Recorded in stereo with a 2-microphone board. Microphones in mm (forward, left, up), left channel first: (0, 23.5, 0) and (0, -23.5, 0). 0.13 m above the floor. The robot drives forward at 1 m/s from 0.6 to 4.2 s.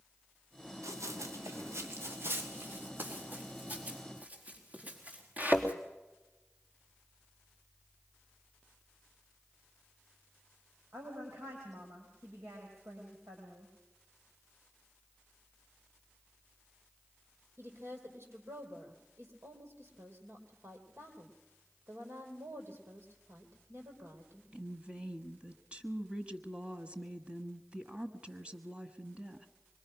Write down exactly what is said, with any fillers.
I was unkind to Mama, he began explaining suddenly. He declares that Mister Browborough is almost disposed not to fight the battle, though a man more disposed to fight never bribed him. In vain, the two rigid laws made them the arbiters of life and death.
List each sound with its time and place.
0.8 s running footsteps: 80° right, 2.5 m; by 5.8 s 30° right (ahead or behind), 6.5 m
5.4 s a thud: 35° right (ahead or behind), 3.5 m
10.9 s a woman speaking: 70° right (ahead or behind), 6 m
17.6 s a woman speaking: 65° right (ahead or behind), 5.5 m
24.5 s a woman speaking: 25° right (ahead or behind), 1.4 m